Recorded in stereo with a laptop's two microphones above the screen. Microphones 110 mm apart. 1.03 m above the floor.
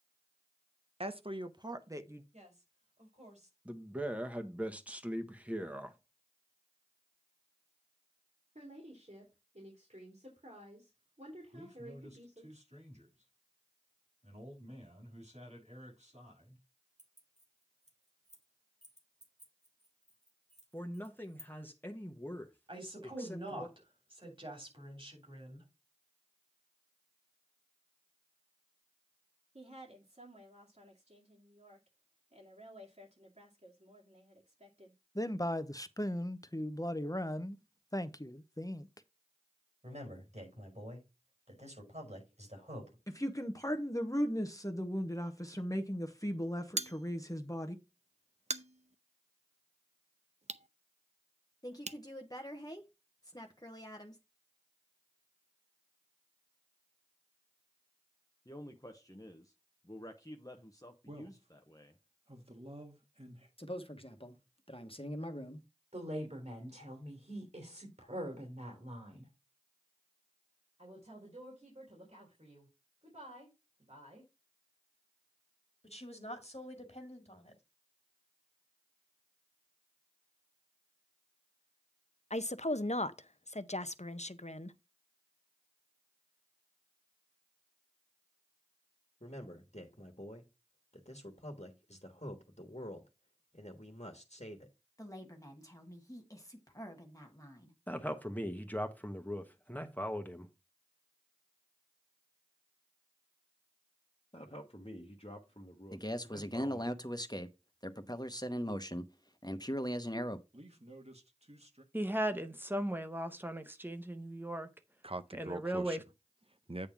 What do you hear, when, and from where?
1.0 s a woman speaking: 55° right (ahead or behind), 0.9 m; by 2.2 s 20° right (ahead or behind), 1.1 m
2.3 s a woman speaking: 85° right, 4.5 m
3.6 s a man speaking: 10° right (ahead or behind), 1.4 m
8.6 s a woman speaking: 75° right (ahead or behind), 3 m
11.5 s a man speaking: 75° right (ahead or behind), 5.5 m
17.0 s keys jangling: 80° right, 1.7 m
20.7 s a man speaking: 15° left (ahead or behind), 1.0 m
22.7 s a woman speaking: 50° right (ahead or behind), 3 m
29.6 s a woman speaking: 75° right (ahead or behind), 2.5 m
35.1 s a man speaking: 30° left (ahead or behind), 0.6 m
39.8 s a man speaking: 80° right, 6 m
43.1 s a woman speaking: 30° left (ahead or behind), 0.8 m
46.8 s a bell: 75° right (ahead or behind), 0.6 m
51.6 s a woman speaking: 35° left (ahead or behind), 0.8 m
58.5 s a man speaking: 30° left (ahead or behind), 0.7 m
61.1 s a man speaking: 60° right (ahead or behind), 1.5 m
63.6 s a man speaking: 55° left (ahead or behind), 1.2 m
65.9 s a woman speaking: 80° right, 3 m
70.8 s a woman speaking: 75° right (ahead or behind), 3 m
75.8 s a woman speaking: 70° left (ahead or behind), 1.8 m
82.3 s a woman speaking: 80° left, 0.6 m
89.2 s a man speaking: 80° left, 1.3 m
95.0 s a woman speaking: 30° left (ahead or behind), 1.4 m
97.9 s a man speaking: 15° left (ahead or behind), 1.1 m
104.3 s a man speaking: 50° left (ahead or behind), 1.1 m
105.9 s a man speaking: 35° left (ahead or behind), 0.9 m
110.5 s a man speaking: 65° right (ahead or behind), 1.8 m
111.9 s a woman speaking: 20° right (ahead or behind), 0.7 m
115.0 s a man speaking: 55° right (ahead or behind), 0.7 m